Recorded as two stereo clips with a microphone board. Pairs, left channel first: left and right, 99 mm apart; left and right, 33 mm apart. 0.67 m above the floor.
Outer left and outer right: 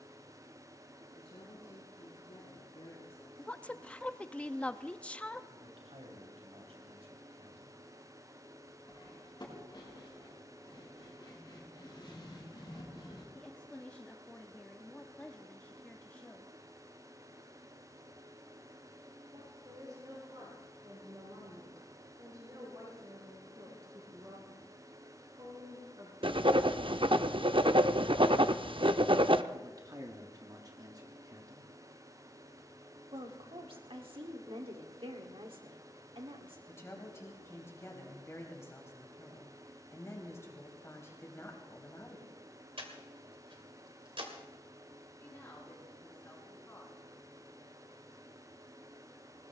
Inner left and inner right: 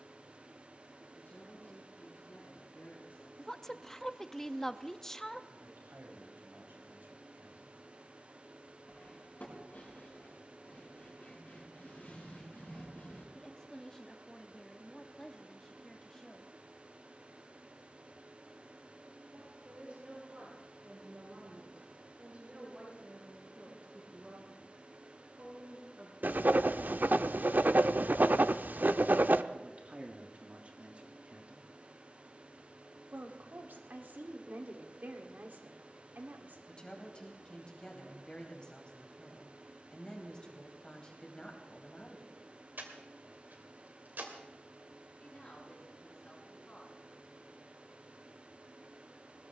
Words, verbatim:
What a perfectly lovely chap. The explanation afforded Mary more pleasure than she cared to show. There is no harm in the alignment, and no whitening of your clothes if you love him. Only a I'm tired of it too much, answered the captain. Well, of course, I see you blended it very nicely, and that was... The terrible teeth came together and buried themselves in the pillow, and then Mister Wolf found he could not pull them out again. He now busied himself in thought.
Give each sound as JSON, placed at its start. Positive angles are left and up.
{"t": 1.1, "sound": "a woman speaking", "side_deg": 70, "distance_m": 5.5}
{"t": 3.4, "sound": "a woman speaking", "side_deg": 15, "distance_m": 0.6}
{"t": 5.5, "sound": "a man speaking", "side_deg": -75, "distance_m": 3.0}
{"t": 8.9, "sound": "cutlery clinking", "side_deg": 50, "distance_m": 5.0}
{"t": 13.3, "sound": "a woman speaking", "side_deg": 15, "distance_m": 1.0}
{"t": 19.3, "sound": "a woman speaking", "side_deg": -40, "distance_m": 7.5}
{"t": 26.2, "sound": "writing", "side_deg": -60, "distance_m": 0.5}
{"t": 29.5, "sound": "a man speaking", "side_deg": -40, "distance_m": 1.4}
{"t": 33.1, "sound": "a woman speaking", "side_deg": -65, "distance_m": 2.0}
{"t": 36.7, "sound": "a woman speaking", "side_deg": 25, "distance_m": 3.5}
{"t": 42.8, "sound": "breathing", "side_deg": -60, "distance_m": 2.0}
{"t": 45.2, "sound": "a woman speaking", "side_deg": 20, "distance_m": 6.5}